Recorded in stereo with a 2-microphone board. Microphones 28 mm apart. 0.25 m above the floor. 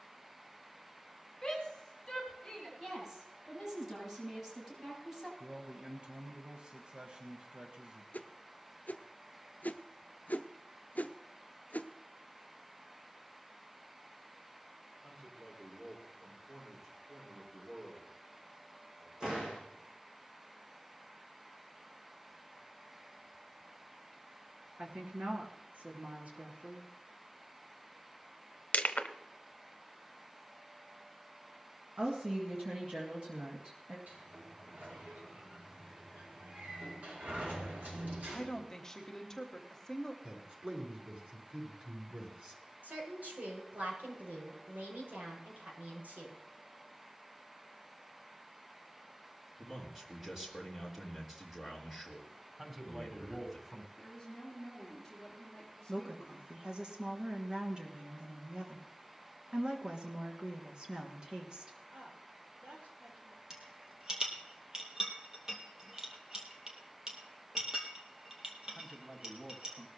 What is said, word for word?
Yes, but Missus Darcy may have slipped it back herself. Well, the interminable succession of stretches of... Hunted like a wolf from corner to corner of the world. I think not, said Miles gruffly. I'll see the Attorney General tonight. I don't think she could interpret a single... That explains what it's included to embrace. Certain true black and blue lay me down and cut me in two. The monks were just spreading out their nets to dry on the shore. Hunted like a wolf from... There is no knowing to what he might pursue. Mocha coffee has a smaller and rounder bean than any other, and likewise a more agreeable smell and taste. Ah, that's better. Hunted like a wolf from...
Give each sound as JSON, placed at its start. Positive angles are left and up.
{"t": 1.4, "sound": "a shout", "side_deg": 15, "distance_m": 7.5}
{"t": 2.8, "sound": "a woman speaking", "side_deg": -10, "distance_m": 8.0}
{"t": 5.4, "sound": "a man speaking", "side_deg": -40, "distance_m": 1.2}
{"t": 8.1, "sound": "a whoosh", "side_deg": 75, "distance_m": 0.6}
{"t": 15.0, "sound": "a man speaking", "side_deg": -20, "distance_m": 5.5}
{"t": 19.2, "sound": "a door slam", "side_deg": -25, "distance_m": 8.0}
{"t": 24.8, "sound": "a woman speaking", "side_deg": -55, "distance_m": 3.5}
{"t": 28.7, "sound": "crushing", "side_deg": 65, "distance_m": 0.9}
{"t": 32.0, "sound": "a woman speaking", "side_deg": -45, "distance_m": 1.9}
{"t": 34.1, "sound": "a sliding door", "side_deg": -70, "distance_m": 5.0}
{"t": 38.3, "sound": "a woman speaking", "side_deg": 15, "distance_m": 1.2}
{"t": 40.2, "sound": "a man speaking", "side_deg": -40, "distance_m": 4.0}
{"t": 42.8, "sound": "a woman speaking", "side_deg": -70, "distance_m": 5.5}
{"t": 49.6, "sound": "a man speaking", "side_deg": -10, "distance_m": 3.5}
{"t": 52.6, "sound": "a man speaking", "side_deg": -10, "distance_m": 2.5}
{"t": 54.0, "sound": "a woman speaking", "side_deg": 0, "distance_m": 4.0}
{"t": 55.9, "sound": "a woman speaking", "side_deg": -30, "distance_m": 3.0}
{"t": 61.9, "sound": "a woman speaking", "side_deg": -60, "distance_m": 5.0}
{"t": 63.5, "sound": "a rattle", "side_deg": -20, "distance_m": 2.0}
{"t": 68.8, "sound": "a man speaking", "side_deg": 0, "distance_m": 1.9}